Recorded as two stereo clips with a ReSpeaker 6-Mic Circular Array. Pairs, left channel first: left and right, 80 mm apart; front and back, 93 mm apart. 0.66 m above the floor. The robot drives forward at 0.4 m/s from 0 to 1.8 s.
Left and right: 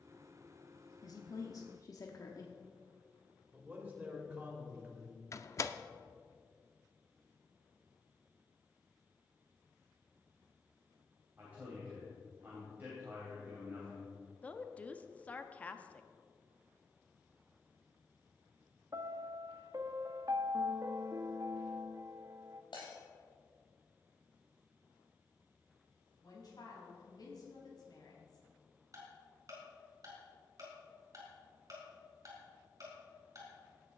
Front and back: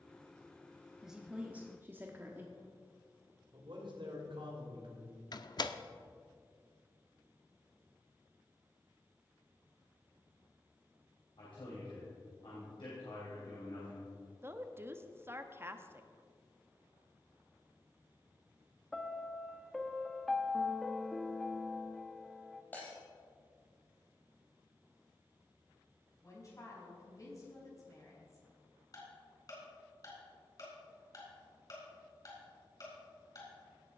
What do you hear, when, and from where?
1.0 s a woman speaking: 95° left, 0.9 m; by 2.5 s 115° left, 1.0 m
3.5 s a man speaking: 160° right, 3 m
5.3 s a door slam: 40° left, 0.5 m
11.4 s a man speaking: 25° right, 3.5 m
14.4 s a woman speaking: 145° left, 0.7 m
18.9 s a piano: 90° right, 0.5 m
22.7 s breaking glass: 70° left, 4.5 m
26.2 s a woman speaking: 55° left, 4 m
28.9 s ticking: 50° right, 4.5 m